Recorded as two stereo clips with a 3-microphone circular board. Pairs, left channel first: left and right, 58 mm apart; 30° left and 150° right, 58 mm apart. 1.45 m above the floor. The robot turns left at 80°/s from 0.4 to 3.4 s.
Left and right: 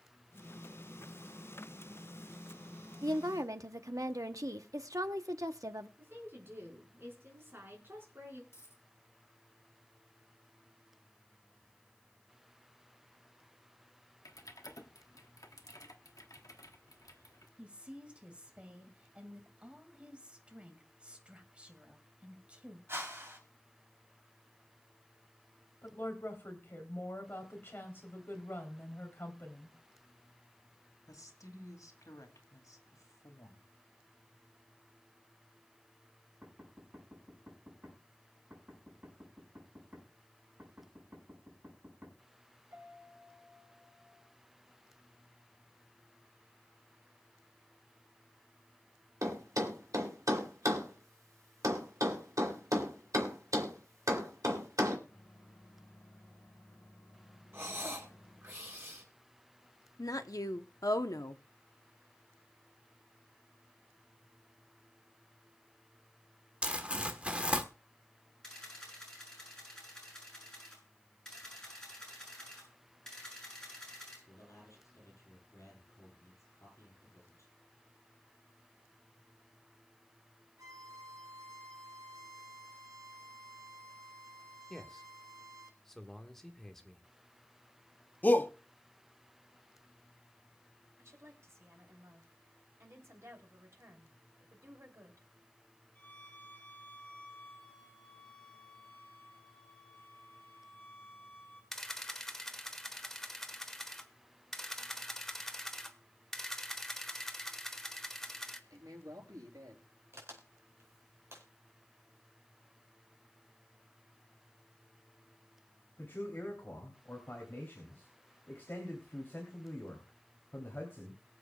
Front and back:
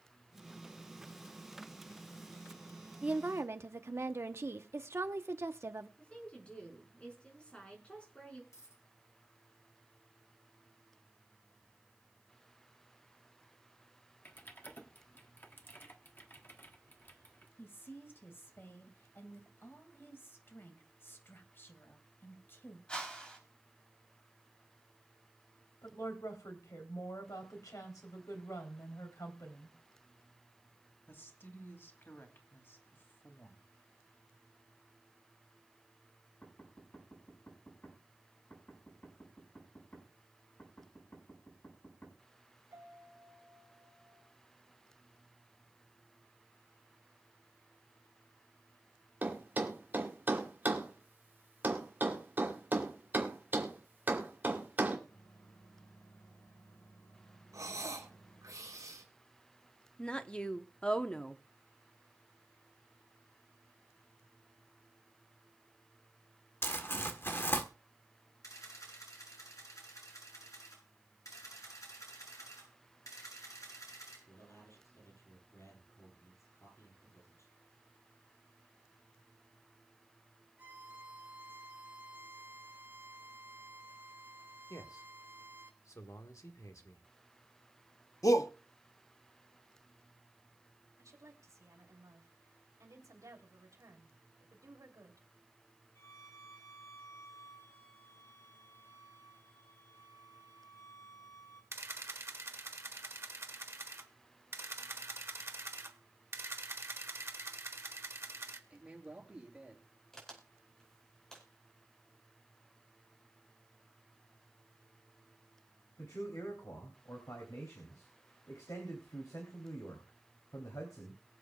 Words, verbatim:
The environment of the Commander-in-Chief is strongly suggestive of... The thing to do is to decide just where you... He seized his spade and with all his strength struck Shiro and killed him. But Lord Rufford cared more about the chance of a good run than her company. Fastidious correctness of form. Not you. Oh, no. Yes. So long as he pays me. Whoa! Like to see Anna in love, and in some doubt of a return. It would do her good. It may well be that the true Iroquois, or Five Nations, extended through central New York, from the Hudson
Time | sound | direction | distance
3.0 | a woman speaking | 80° right | 0.9 m
6.0 | a woman speaking | 40° right | 4.5 m
8.5 | a dropped coin | 50° left | 3.5 m
14.2 | typing on a keyboard | 80° left | 1.1 m
17.6 | a woman speaking | 20° right | 2 m
22.9 | a whoosh | 45° right | 3.5 m
25.8 | a woman speaking | 35° left | 3 m
31.1 | a woman speaking | 75° left | 2.5 m
36.4 | knocking | 30° right | 5.5 m
42.7 | a piano | 125° right | 3 m
49.2 | a thud | 95° right | 2.5 m
55.1 | a microwave | 25° left | 7 m
57.5 | breathing | 135° right | 4.5 m
60.0 | a woman speaking | 100° left | 0.8 m
66.6 | crumpling | 20° right | 1.2 m
68.4 | a camera shutter | 10° left | 8.5 m
74.3 | a man speaking | 60° left | 9 m
80.6 | a violin | 95° right | 4 m
84.7 | a man speaking | 5° left | 1.5 m
88.2 | a shout | 30° left | 0.8 m
91.0 | a woman speaking | 130° right | 3 m
96.0 | a violin | 25° left | 3 m
101.7 | a camera shutter | 175° left | 1.1 m
108.7 | a man speaking | 80° right | 6.5 m
110.1 | a crack | 50° right | 5 m
116.0 | a man speaking | 35° left | 3 m